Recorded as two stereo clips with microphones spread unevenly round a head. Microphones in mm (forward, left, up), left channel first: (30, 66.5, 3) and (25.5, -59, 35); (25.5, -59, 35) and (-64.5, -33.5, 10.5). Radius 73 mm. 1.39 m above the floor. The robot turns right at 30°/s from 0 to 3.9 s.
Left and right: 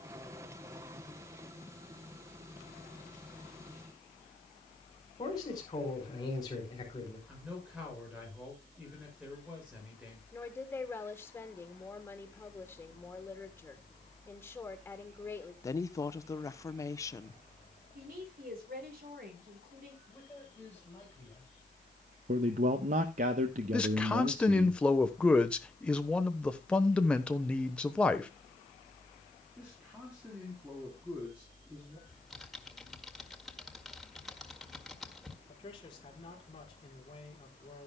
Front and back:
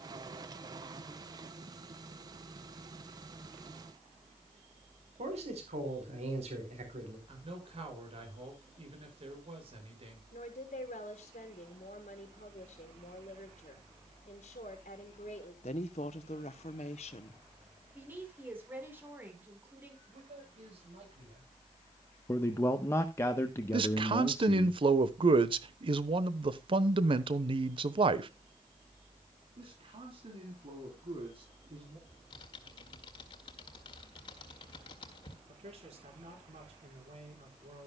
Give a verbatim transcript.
Of course it's cold, I answered acridly. No coward, I hope, even if there was any danger. Nor did they relish spending more money publishing more literature. In short, adding greatly. Then he thought of the Reformation. Beneath he is reddish-orange, including... Where is Latvia? Where they dwelt not gathered together. This constant inflow of goods is one of the fundamental needs of life. This constant inflow of goods is one... Patricians have not much in the way of royal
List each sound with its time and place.
5.2 s a man speaking: 155° left, 5 m
7.3 s a man speaking: 175° right, 6.5 m
10.3 s a woman speaking: 15° left, 1.6 m
15.6 s a woman speaking: 25° left, 0.9 m
17.9 s a woman speaking: 125° right, 6 m
20.1 s a man speaking: 165° left, 8 m
22.3 s a man speaking: 75° right, 1.1 m
23.7 s a man speaking: 165° left, 1.1 m
29.6 s a man speaking: 175° right, 4 m
32.1 s typing on a keyboard: 10° right, 1.6 m
35.5 s a man speaking: 145° left, 5 m